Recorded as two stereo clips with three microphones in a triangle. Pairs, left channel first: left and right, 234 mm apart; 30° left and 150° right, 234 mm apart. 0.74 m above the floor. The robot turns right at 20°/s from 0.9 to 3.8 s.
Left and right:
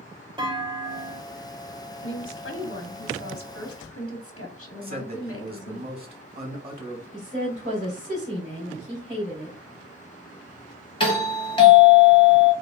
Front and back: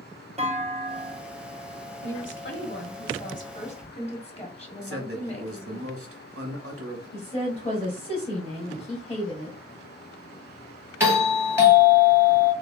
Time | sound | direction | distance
0.4 | a clunk | 135° right | 0.6 m
2.0 | a woman speaking | 55° left | 1.4 m
4.8 | a man speaking | 155° right | 0.9 m
7.1 | a woman speaking | 35° right | 2 m
11.0 | a doorbell | 140° left | 1.4 m